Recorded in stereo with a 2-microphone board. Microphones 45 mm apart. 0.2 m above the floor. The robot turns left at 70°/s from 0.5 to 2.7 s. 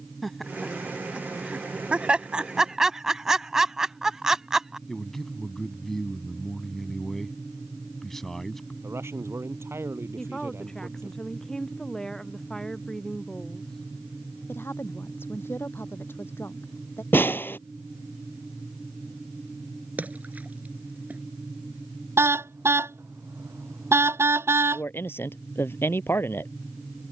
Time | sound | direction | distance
0.2 | laughter | centre (ahead or behind) | ?
4.9 | a man speaking | 5° left (ahead or behind) | ?
8.8 | a man speaking | 70° right (ahead or behind) | ?
10.2 | a woman speaking | 15° left (ahead or behind) | ?
14.5 | a woman speaking | 60° left (ahead or behind) | ?
17.1 | a snare drum | 50° left (ahead or behind) | ?
20.0 | a splash | 35° right (ahead or behind) | ?
22.2 | a car horn | 70° right (ahead or behind) | ?
24.7 | a man speaking | 60° left (ahead or behind) | ?